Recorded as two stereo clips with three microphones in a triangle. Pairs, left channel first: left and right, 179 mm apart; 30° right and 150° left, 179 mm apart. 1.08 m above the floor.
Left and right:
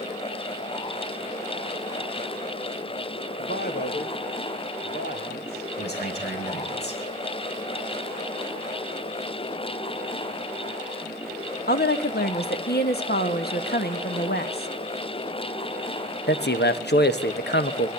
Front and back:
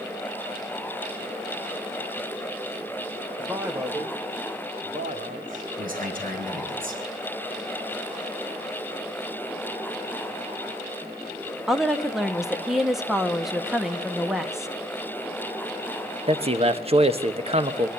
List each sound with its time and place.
3.4 s a man speaking: 60° left, 1.6 m; by 5.6 s 110° left, 4 m
5.8 s a man speaking: 110° left, 6 m
11.7 s a woman speaking: 60° left, 1.4 m
16.3 s a man speaking: 95° left, 1.2 m